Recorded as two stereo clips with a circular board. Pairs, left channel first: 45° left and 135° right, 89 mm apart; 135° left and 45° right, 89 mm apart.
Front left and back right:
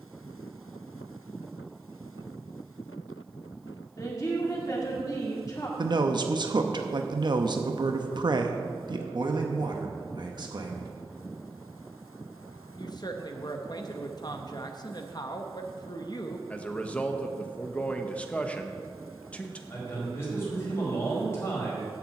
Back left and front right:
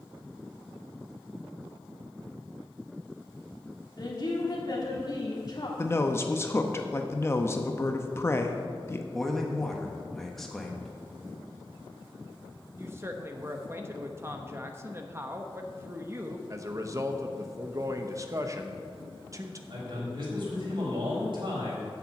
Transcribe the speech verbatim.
And a dew had better leave chalk. The nose was hooked like the nose of a bird of prey. The boiling water, I exclaimed. You certainly were acquainted with Tom Jackson and how, but through you... As a result of the foregoing discussion, two... I've done business with him a long time.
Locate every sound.
4.0 s a woman speaking: 95° left, 1.8 m
5.8 s a man speaking: 165° right, 0.7 m
9.1 s a man speaking: 140° right, 1.2 m
12.8 s a woman speaking: 15° left, 0.8 m
16.5 s a man speaking: 25° right, 0.8 m
19.7 s a man speaking: 15° right, 4.5 m